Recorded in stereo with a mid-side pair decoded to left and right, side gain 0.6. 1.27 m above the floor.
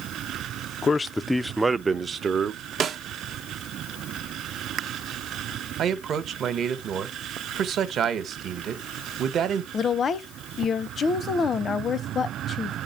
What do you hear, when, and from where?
0.8 s a man speaking: 35° left, 0.5 m; by 2.6 s 45° right, 1.0 m
2.8 s a snare drum: 50° right, 0.8 m
5.8 s a man speaking: 50° right, 1.2 m
9.7 s a woman speaking: 35° left, 0.8 m